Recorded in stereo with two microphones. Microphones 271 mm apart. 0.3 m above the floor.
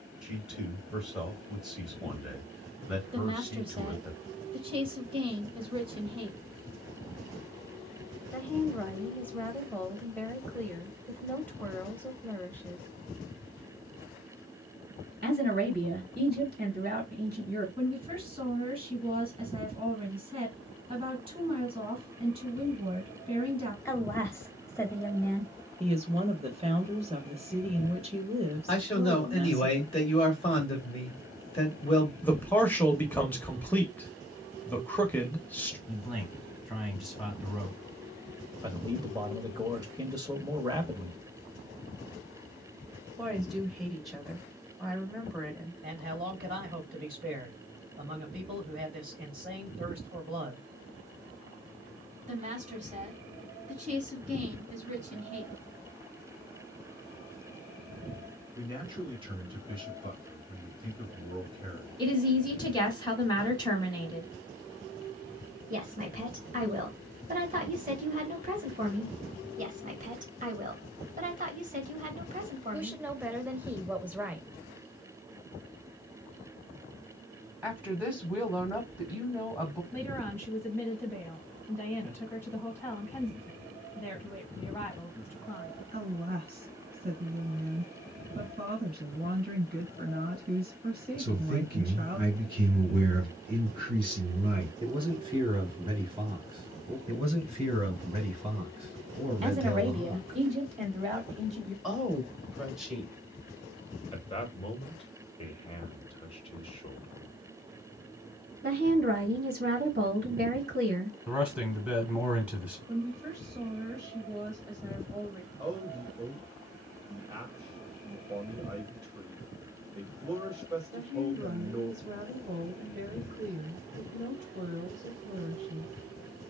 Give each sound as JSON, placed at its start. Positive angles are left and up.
{"t": 0.2, "sound": "a man speaking", "side_deg": -5, "distance_m": 2.0}
{"t": 3.1, "sound": "a woman speaking", "side_deg": -20, "distance_m": 0.9}
{"t": 8.3, "sound": "a woman speaking", "side_deg": 5, "distance_m": 1.0}
{"t": 15.2, "sound": "a woman speaking", "side_deg": -35, "distance_m": 2.0}
{"t": 17.8, "sound": "a woman speaking", "side_deg": -15, "distance_m": 1.8}
{"t": 23.9, "sound": "a woman speaking", "side_deg": 10, "distance_m": 1.4}
{"t": 25.8, "sound": "a woman speaking", "side_deg": -25, "distance_m": 0.9}
{"t": 28.7, "sound": "a man speaking", "side_deg": 20, "distance_m": 1.4}
{"t": 32.2, "sound": "a man speaking", "side_deg": 5, "distance_m": 0.9}
{"t": 35.9, "sound": "a man speaking", "side_deg": 0, "distance_m": 2.5}
{"t": 38.6, "sound": "a man speaking", "side_deg": -15, "distance_m": 1.0}
{"t": 43.2, "sound": "a woman speaking", "side_deg": 0, "distance_m": 1.2}
{"t": 45.8, "sound": "a man speaking", "side_deg": -35, "distance_m": 1.2}
{"t": 52.3, "sound": "a woman speaking", "side_deg": -25, "distance_m": 2.0}
{"t": 58.5, "sound": "a man speaking", "side_deg": -20, "distance_m": 2.0}
{"t": 62.0, "sound": "a woman speaking", "side_deg": 15, "distance_m": 1.6}
{"t": 65.7, "sound": "a woman speaking", "side_deg": -30, "distance_m": 1.1}
{"t": 69.6, "sound": "a woman speaking", "side_deg": -30, "distance_m": 1.3}
{"t": 72.7, "sound": "a woman speaking", "side_deg": -5, "distance_m": 0.9}
{"t": 77.6, "sound": "a woman speaking", "side_deg": -5, "distance_m": 2.5}
{"t": 79.9, "sound": "a woman speaking", "side_deg": 10, "distance_m": 1.7}
{"t": 85.9, "sound": "a woman speaking", "side_deg": -35, "distance_m": 2.0}
{"t": 91.2, "sound": "a man speaking", "side_deg": -35, "distance_m": 2.5}
{"t": 94.8, "sound": "a man speaking", "side_deg": -20, "distance_m": 2.0}
{"t": 97.1, "sound": "a man speaking", "side_deg": -20, "distance_m": 2.0}
{"t": 99.4, "sound": "a woman speaking", "side_deg": -25, "distance_m": 1.3}
{"t": 101.8, "sound": "a woman speaking", "side_deg": 0, "distance_m": 1.4}
{"t": 104.1, "sound": "a man speaking", "side_deg": 20, "distance_m": 1.0}
{"t": 108.6, "sound": "a woman speaking", "side_deg": -35, "distance_m": 1.9}
{"t": 111.3, "sound": "a man speaking", "side_deg": -5, "distance_m": 2.0}
{"t": 112.9, "sound": "a woman speaking", "side_deg": -10, "distance_m": 1.6}
{"t": 115.6, "sound": "a man speaking", "side_deg": -15, "distance_m": 1.2}
{"t": 120.9, "sound": "a woman speaking", "side_deg": -30, "distance_m": 1.5}